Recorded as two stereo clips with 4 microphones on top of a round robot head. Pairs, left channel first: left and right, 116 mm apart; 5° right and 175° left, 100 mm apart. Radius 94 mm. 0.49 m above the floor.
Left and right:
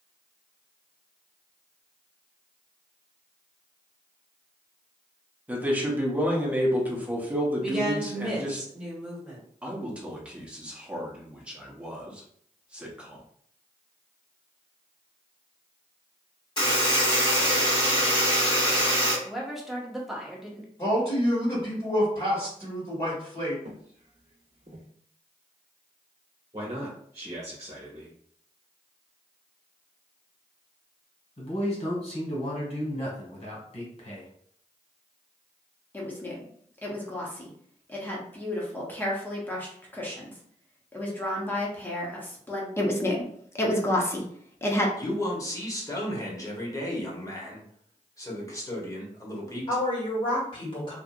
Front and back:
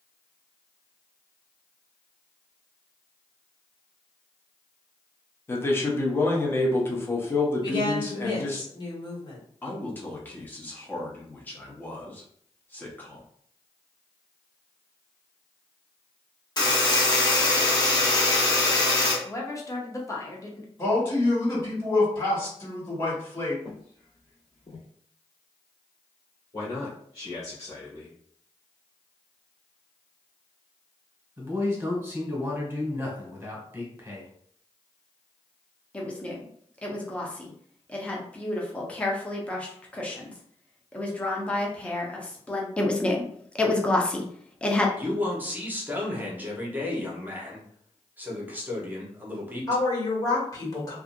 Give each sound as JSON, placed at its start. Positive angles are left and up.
{"t": 5.5, "sound": "a man speaking", "azimuth_deg": -35, "distance_m": 0.8}
{"t": 7.6, "sound": "a woman speaking", "azimuth_deg": -10, "distance_m": 1.7}
{"t": 9.6, "sound": "a man speaking", "azimuth_deg": -30, "distance_m": 1.0}
{"t": 16.6, "sound": "a buzzer", "azimuth_deg": 40, "distance_m": 1.3}
{"t": 19.2, "sound": "a woman speaking", "azimuth_deg": -5, "distance_m": 0.8}
{"t": 20.8, "sound": "a man speaking", "azimuth_deg": 40, "distance_m": 1.9}
{"t": 23.6, "sound": "footsteps", "azimuth_deg": -95, "distance_m": 0.8}
{"t": 26.5, "sound": "a man speaking", "azimuth_deg": -40, "distance_m": 1.1}
{"t": 31.4, "sound": "a man speaking", "azimuth_deg": 110, "distance_m": 1.7}
{"t": 35.9, "sound": "a woman speaking", "azimuth_deg": 50, "distance_m": 0.8}
{"t": 42.8, "sound": "a woman speaking", "azimuth_deg": 60, "distance_m": 0.7}
{"t": 45.0, "sound": "a man speaking", "azimuth_deg": 120, "distance_m": 1.1}
{"t": 49.7, "sound": "a woman speaking", "azimuth_deg": 45, "distance_m": 1.8}